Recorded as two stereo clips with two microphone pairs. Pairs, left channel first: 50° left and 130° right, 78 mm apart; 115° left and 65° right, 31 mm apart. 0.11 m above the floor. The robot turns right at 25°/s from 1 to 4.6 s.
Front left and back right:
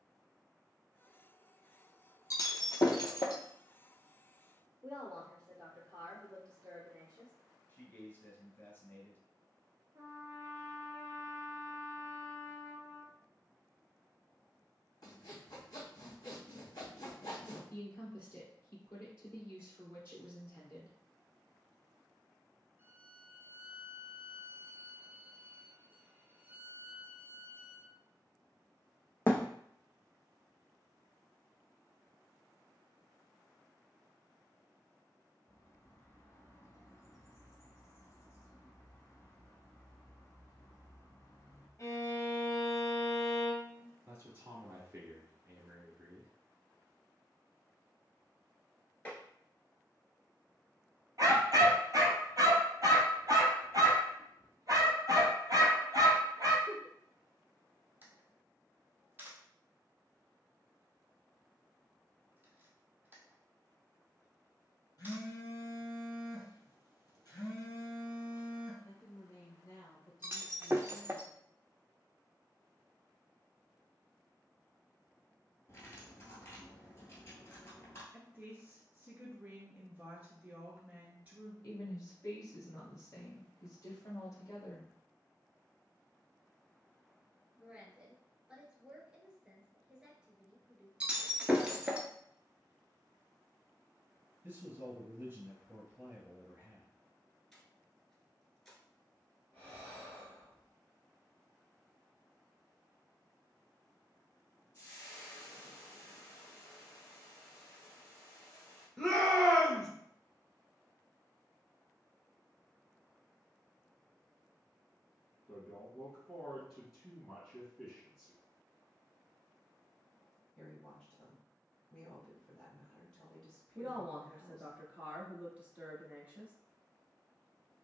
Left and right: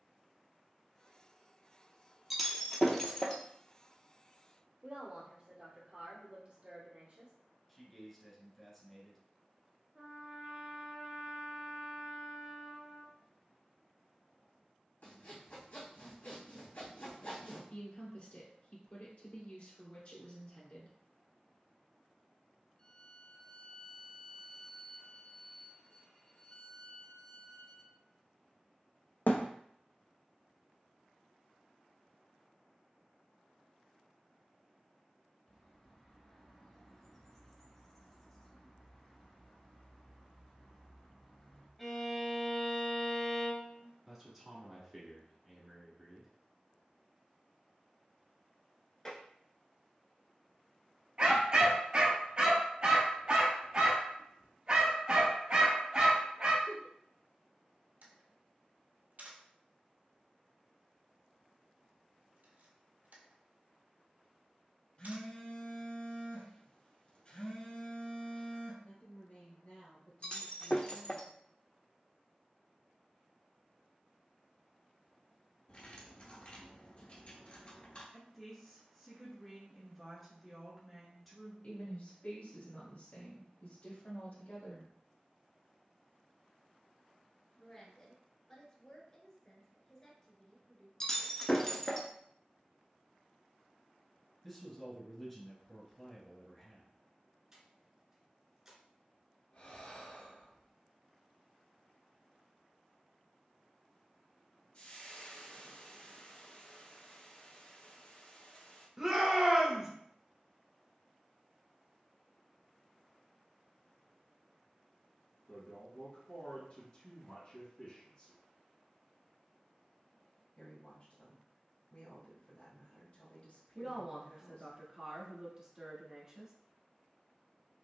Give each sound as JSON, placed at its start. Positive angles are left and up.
{"t": 2.3, "sound": "breaking glass", "azimuth_deg": 15, "distance_m": 0.7}
{"t": 4.8, "sound": "a woman speaking", "azimuth_deg": -95, "distance_m": 1.9}
{"t": 7.7, "sound": "a man speaking", "azimuth_deg": 20, "distance_m": 1.2}
{"t": 9.9, "sound": "a trumpet", "azimuth_deg": -110, "distance_m": 1.2}
{"t": 15.0, "sound": "sawing", "azimuth_deg": 80, "distance_m": 2.0}
{"t": 17.7, "sound": "a woman speaking", "azimuth_deg": 95, "distance_m": 2.0}
{"t": 22.8, "sound": "a violin", "azimuth_deg": 170, "distance_m": 0.9}
{"t": 29.3, "sound": "a thud", "azimuth_deg": 120, "distance_m": 0.6}
{"t": 35.5, "sound": "a bird", "azimuth_deg": 40, "distance_m": 1.3}
{"t": 41.8, "sound": "a violin", "azimuth_deg": 25, "distance_m": 1.1}
{"t": 44.1, "sound": "a man speaking", "azimuth_deg": -135, "distance_m": 1.2}
{"t": 49.0, "sound": "tapping", "azimuth_deg": 95, "distance_m": 1.2}
{"t": 51.2, "sound": "a dog barking", "azimuth_deg": -115, "distance_m": 0.9}
{"t": 56.7, "sound": "a giggle", "azimuth_deg": 100, "distance_m": 2.0}
{"t": 58.0, "sound": "a camera shutter", "azimuth_deg": -70, "distance_m": 1.0}
{"t": 65.0, "sound": "a phone buzzing", "azimuth_deg": 65, "distance_m": 1.8}
{"t": 68.8, "sound": "a woman speaking", "azimuth_deg": 80, "distance_m": 1.9}
{"t": 70.2, "sound": "breaking glass", "azimuth_deg": 165, "distance_m": 0.7}
{"t": 75.7, "sound": "cutlery clinking", "azimuth_deg": 85, "distance_m": 1.2}
{"t": 78.1, "sound": "a woman speaking", "azimuth_deg": -160, "distance_m": 1.2}
{"t": 81.6, "sound": "a woman speaking", "azimuth_deg": 90, "distance_m": 2.0}
{"t": 87.6, "sound": "a woman speaking", "azimuth_deg": 160, "distance_m": 1.3}
{"t": 91.0, "sound": "breaking glass", "azimuth_deg": 170, "distance_m": 0.7}
{"t": 94.4, "sound": "a man speaking", "azimuth_deg": -170, "distance_m": 1.4}
{"t": 97.5, "sound": "breathing", "azimuth_deg": -30, "distance_m": 1.1}
{"t": 99.5, "sound": "breathing", "azimuth_deg": 110, "distance_m": 1.2}
{"t": 104.7, "sound": "frying", "azimuth_deg": 85, "distance_m": 1.8}
{"t": 109.0, "sound": "a shout", "azimuth_deg": -25, "distance_m": 1.2}
{"t": 115.5, "sound": "a man speaking", "azimuth_deg": 135, "distance_m": 2.0}
{"t": 120.6, "sound": "a woman speaking", "azimuth_deg": 120, "distance_m": 1.7}
{"t": 123.8, "sound": "a woman speaking", "azimuth_deg": -90, "distance_m": 1.1}